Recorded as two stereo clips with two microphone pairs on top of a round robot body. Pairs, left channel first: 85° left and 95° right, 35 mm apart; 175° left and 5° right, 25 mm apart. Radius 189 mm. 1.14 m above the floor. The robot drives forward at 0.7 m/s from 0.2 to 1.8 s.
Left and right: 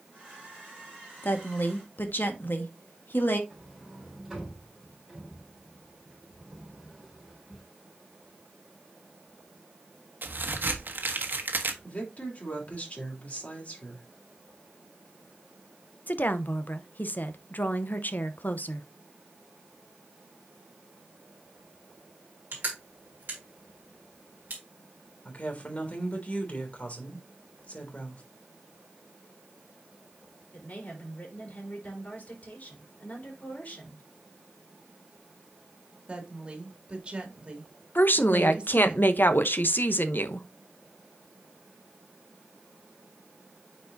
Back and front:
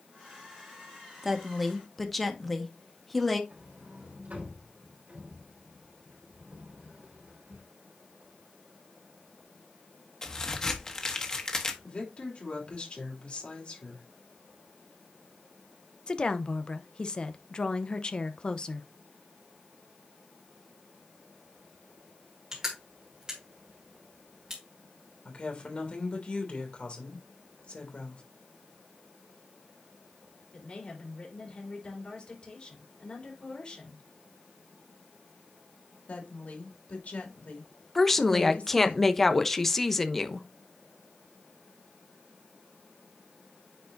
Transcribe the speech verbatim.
Suddenly, but gently, he lay Victor drew up his chair beside her. Sit down, Barbara, he said, drawing her chair closer. I care for nothing but you, dear cousin, said Ralph. It may have been written at Henry Dunbar's dictation, and under coercion. Suddenly, but gently. Personally, I can't make out what she sees in you.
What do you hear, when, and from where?
1.2 s a woman speaking: 75° left, 1.6 m; by 3.4 s 90° left, 1.5 m
3.5 s a sliding door: 15° right, 3.5 m
10.2 s a crack: 115° right, 1.3 m
11.8 s a woman speaking: 135° left, 3 m
16.1 s a woman speaking: 120° left, 0.8 m
22.5 s crushing: 70° right, 1.6 m
25.2 s a woman speaking: 130° left, 3 m
30.5 s a woman speaking: 125° left, 4 m
36.1 s a woman speaking: 155° right, 2 m
38.0 s a woman speaking: 95° left, 0.9 m